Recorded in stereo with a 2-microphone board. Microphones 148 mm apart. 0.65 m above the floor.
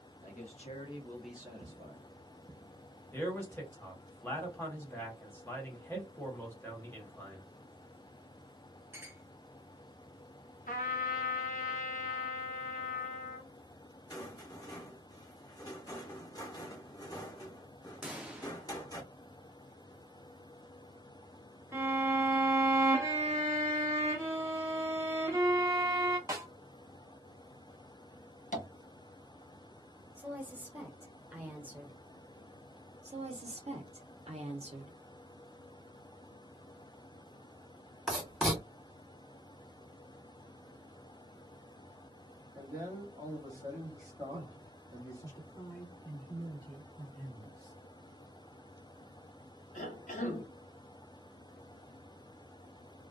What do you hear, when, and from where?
0.2 s a man speaking: 60° left (ahead or behind), 1.2 m; by 2.1 s 50° right (ahead or behind), 1.1 m
1.6 s footsteps: 50° right (ahead or behind), 1.1 m; by 3.6 s 25° left (ahead or behind), 0.9 m
3.1 s a man speaking: 15° left (ahead or behind), 1.3 m
8.9 s a clink: 20° right (ahead or behind), 0.7 m
10.7 s a trumpet: 65° left (ahead or behind), 0.8 m
14.1 s a rattle: 25° left (ahead or behind), 0.8 m
18.0 s a pop: 10° right (ahead or behind), 0.6 m
21.7 s a violin: 20° right (ahead or behind), 0.8 m
26.3 s a snare drum: 20° right (ahead or behind), 0.7 m
28.5 s tapping: 60° left (ahead or behind), 1.0 m
30.2 s a woman speaking: 10° right (ahead or behind), 0.8 m
33.0 s a woman speaking: 45° right (ahead or behind), 0.7 m
38.1 s writing: centre (ahead or behind), 1.4 m
42.5 s a man speaking: 25° right (ahead or behind), 1.4 m
44.3 s a man speaking: 20° left (ahead or behind), 1.6 m
49.8 s a cough: 60° left (ahead or behind), 1.0 m